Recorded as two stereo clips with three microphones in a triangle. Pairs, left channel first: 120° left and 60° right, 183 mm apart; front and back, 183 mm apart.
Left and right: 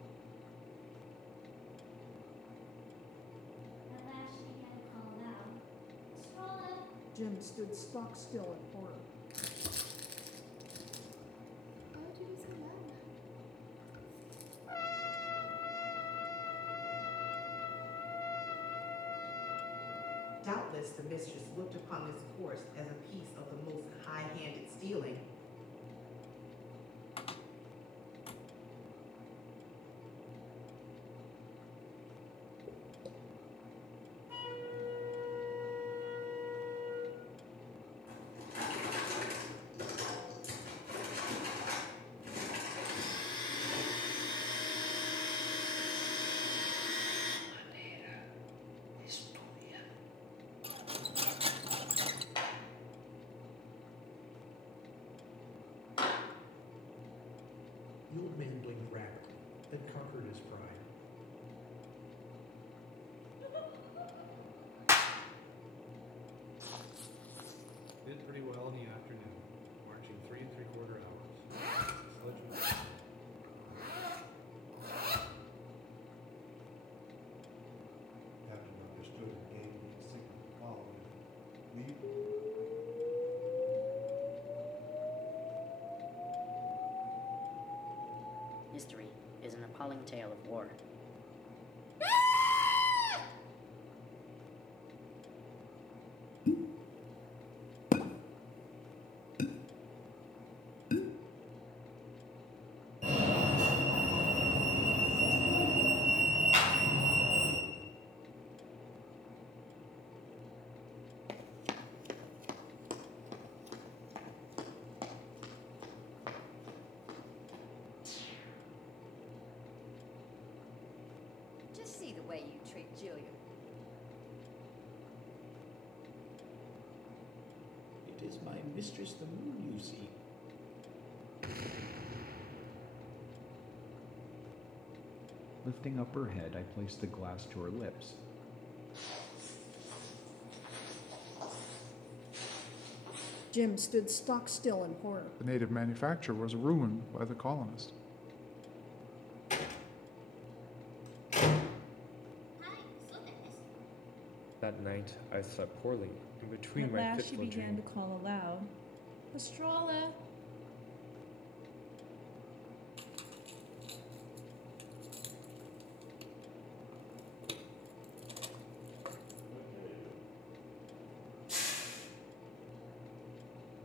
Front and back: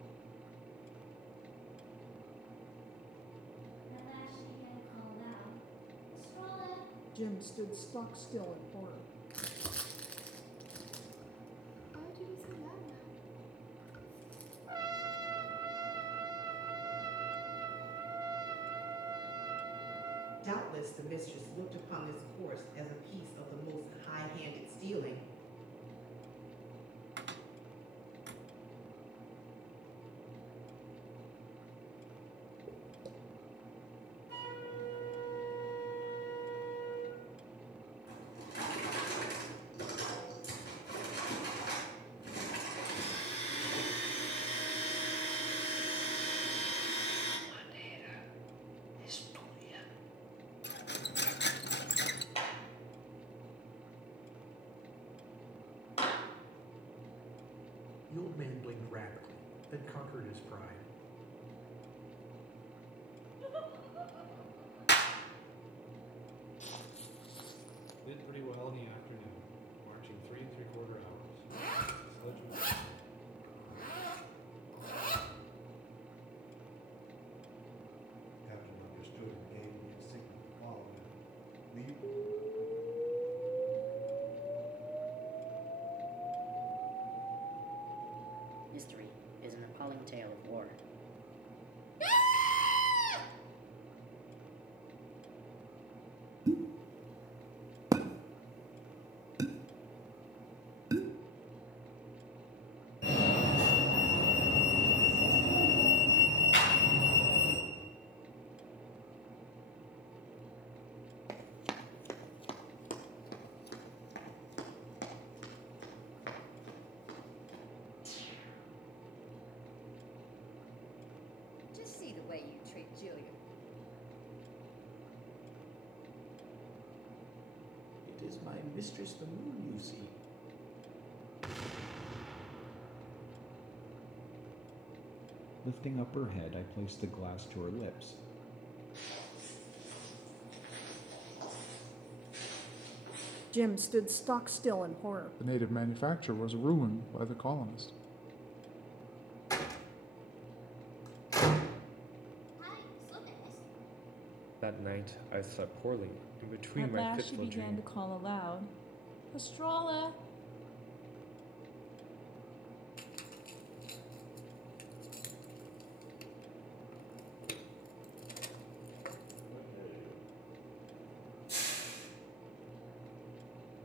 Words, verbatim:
Jim stood stock still in horror. Why would you be so loud? Doubtless the mistress looked upon this course as a piece of the most high-handed stealing. The old man blinked rapidly, then conquered his pride. Did pretty well in the afternoon, marching three and three quarter hours. Captain understood and gave me a signal to follow him. Leave. History is an appalling tale of war. See the way you treat Julia. It is my mistress, the moon, you see. Lifting up her head, I placed the glass to her lips. Jim stood stock still in horror. The native manufacture was ruined by the colonists. That night, I slept poorly, in between At my last fitful dreams. She began to call aloud, Estrella!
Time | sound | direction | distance
3.9 | a woman speaking | 30° left | 5 m
7.2 | a woman speaking | 55° left | 0.9 m
9.3 | crumpling | 80° right | 1.7 m
14.7 | a trumpet | 160° left | 1.0 m
20.4 | a woman speaking | 30° left | 7 m
27.2 | a cupboard door | straight behind | 0.7 m
32.7 | footsteps | 120° right | 1.1 m
34.3 | a flute | 20° left | 4 m
38.1 | a drawer | 25° right | 6 m
42.8 | a blender | 55° left | 3 m
47.5 | whispering | 85° right | 3 m
50.6 | cutlery clinking | 5° right | 0.5 m
52.4 | a clap | 55° left | 4 m
58.1 | a man speaking | 80° left | 2.5 m
63.4 | laughter | 95° left | 4 m
64.9 | a clap | 15° left | 2.0 m
66.6 | footsteps | 5° left | 1.0 m
68.0 | a man speaking | 50° right | 2 m
71.5 | a zipper | 35° right | 1.5 m
78.5 | a man speaking | 10° right | 4.5 m
82.0 | an explosion | 60° left | 1.0 m
88.7 | a man speaking | 150° right | 1.2 m
92.0 | a scream | 45° left | 1.4 m
96.5 | a pop | 115° left | 1.0 m
103.0 | a fire alarm | 15° right | 5 m
106.5 | a clap | 5° right | 6 m
111.3 | running footsteps | 110° right | 1.3 m
118.0 | a whoosh | 55° left | 6.5 m
121.7 | a woman speaking | 30° left | 1.2 m
128.1 | a man speaking | 105° right | 1.8 m
131.4 | an explosion | 90° right | 0.6 m
135.6 | a man speaking | 40° left | 0.5 m
138.9 | footsteps | 5° left | 8.5 m
143.5 | a woman speaking | 100° left | 0.7 m
145.4 | a man speaking | 35° left | 0.5 m
149.5 | a door slam | 70° left | 1.2 m
152.6 | a woman speaking | 70° right | 2 m
154.6 | a man speaking | 150° left | 0.7 m
156.8 | a woman speaking | 50° right | 0.5 m
163.0 | a squeak | 10° right | 0.6 m
169.5 | a rattle | 25° left | 7.5 m